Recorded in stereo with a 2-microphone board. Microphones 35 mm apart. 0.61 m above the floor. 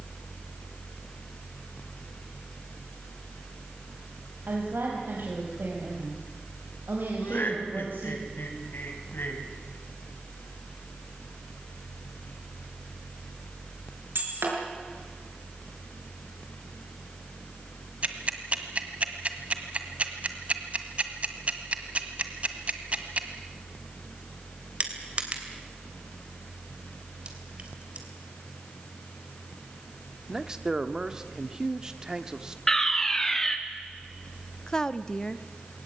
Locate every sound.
4.5 s a woman speaking: 75° right (ahead or behind), 4 m
7.2 s laughter: 75° left (ahead or behind), 4.5 m
14.2 s breaking glass: 85° right, 6 m
18.0 s ticking: 40° right (ahead or behind), 1.7 m
24.8 s crushing: 35° right (ahead or behind), 2.5 m
30.3 s a man speaking: 20° right (ahead or behind), 1.3 m
32.7 s a fire alarm: 15° left (ahead or behind), 1.9 m
34.7 s a woman speaking: 20° left (ahead or behind), 0.8 m